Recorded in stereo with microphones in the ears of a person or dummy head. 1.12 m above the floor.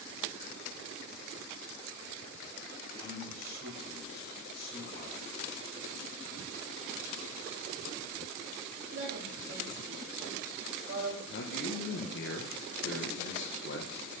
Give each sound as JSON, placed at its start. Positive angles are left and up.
{"t": 3.0, "sound": "a man speaking", "side_deg": 30, "distance_m": 4.5}
{"t": 8.9, "sound": "a woman speaking", "side_deg": -85, "distance_m": 2.0}
{"t": 11.3, "sound": "a man speaking", "side_deg": 55, "distance_m": 0.9}